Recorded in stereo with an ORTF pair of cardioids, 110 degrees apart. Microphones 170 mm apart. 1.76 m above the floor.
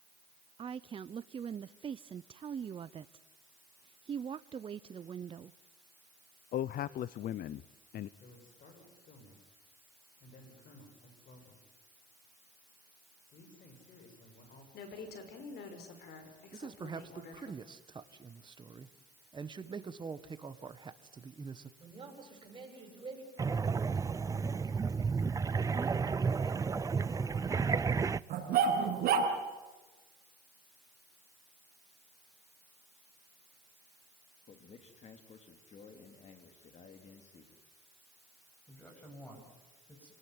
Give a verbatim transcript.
I can't look you in the face and tell you of it." He walked away to the window. "O hapless women," and there was startled stillness, and then the colonel said slowly, "Please think seriously what all..." Nobody took any notice of her. This is perhaps the prettiest touch in the story, and should make us all take off our hats to the innocent. When the officers command you to do anything... What mixed transports of joy and anguish did I again see? Objection one. It's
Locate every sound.
0.6 s a woman speaking: 35° right, 0.7 m
6.5 s a man speaking: 60° left, 0.7 m
8.2 s a man speaking: 50° left, 7.5 m
14.7 s a woman speaking: 70° left, 6 m
16.5 s a man speaking: 25° right, 1.7 m
21.8 s a man speaking: 30° right, 8 m
23.4 s breathing: 20° right, 0.6 m
28.3 s a dog barking: 70° right, 5 m
34.5 s a man speaking: 45° left, 3.5 m
38.7 s a man speaking: 10° left, 8.5 m